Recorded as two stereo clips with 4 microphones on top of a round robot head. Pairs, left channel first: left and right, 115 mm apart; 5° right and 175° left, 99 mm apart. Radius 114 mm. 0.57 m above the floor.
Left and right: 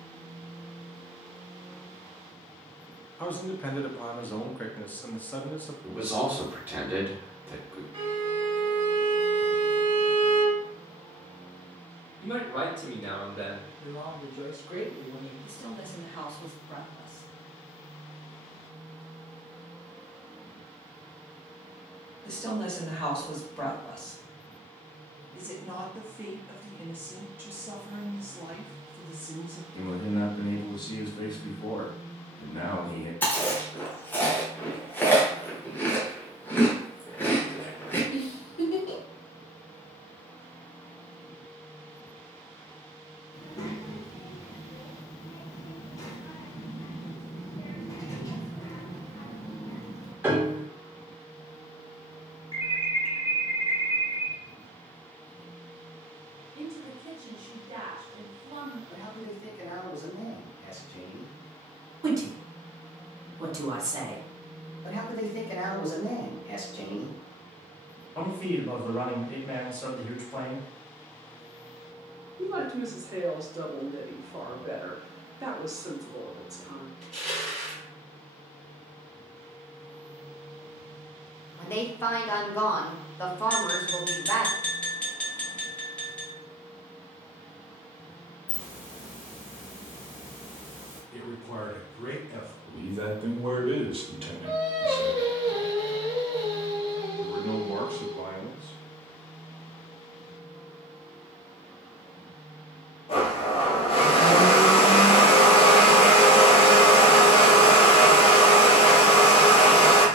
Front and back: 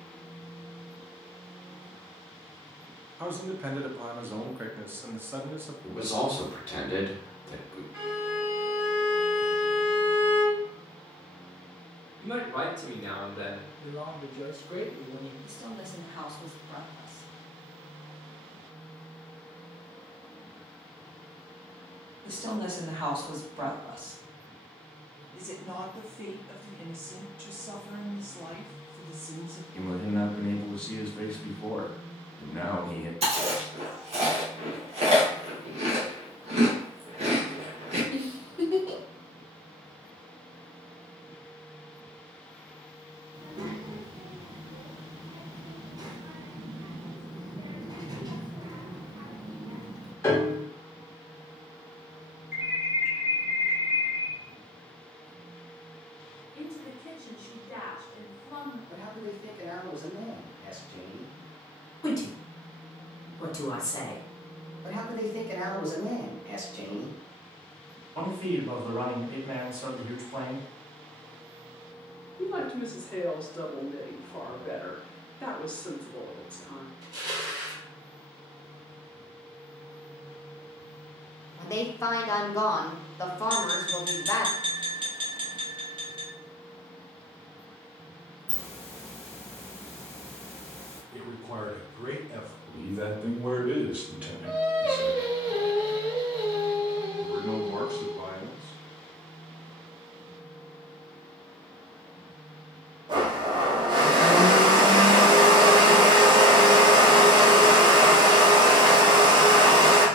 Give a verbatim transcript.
I was dependent upon his own quickness and the suddenness of... It was also pretended that... You might write to me now and then. Milan rejoiced greatly when he... The stillness in the house was breathless. The stillness in the house was breathless. Is it not the fate of the innocent to suffer in this life for the sins of... He had not been able to see his face before. And now he had... What do I say? But how could they think an owl was a man? Asked Janie. Twenty feet above the running eight-man subterfuge plane. He liked Missus Hale's double knitting far better. That was sensible of its time. When they find I'm gone, the farmers will be back. It required a great effort. Leave that thing where it is, Lieutenant. There were no marks of violence.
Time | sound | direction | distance
3.2 | a man speaking | 145° left | 0.6 m
5.8 | a man speaking | 45° right | 0.8 m
7.9 | a violin | 120° right | 1.6 m
12.2 | a man speaking | 150° left | 1.6 m
13.8 | a man speaking | 165° right | 1.6 m
15.4 | a woman speaking | 160° left | 1.1 m
22.2 | a woman speaking | 170° left | 1.7 m
25.4 | a woman speaking | 150° right | 0.7 m
29.7 | a man speaking | 65° left | 1.0 m
33.2 | chewing | 165° left | 0.7 m
38.1 | a giggle | 105° left | 0.7 m
43.3 | a child speaking | 140° left | 0.9 m
50.2 | a piano | 35° right | 0.8 m
52.5 | an alarm | 115° right | 1.3 m
56.5 | a woman speaking | 90° right | 0.9 m
58.9 | a man speaking | 155° left | 1.8 m
62.0 | a woman speaking | 45° right | 1.0 m
64.8 | a man speaking | 110° left | 1.5 m
68.2 | a man speaking | 165° left | 1.6 m
72.4 | a woman speaking | 75° right | 0.7 m
77.0 | crushing | 170° left | 1.5 m
81.6 | a woman speaking | 30° left | 0.7 m
83.5 | tapping | 170° left | 0.9 m
88.5 | a hiss | 70° left | 0.7 m
91.1 | a man speaking | 155° left | 1.8 m
92.7 | a man speaking | 115° right | 1.0 m
94.4 | singing | 130° right | 1.7 m
97.2 | a man speaking | 160° left | 1.4 m
103.1 | a blender | 130° left | 0.5 m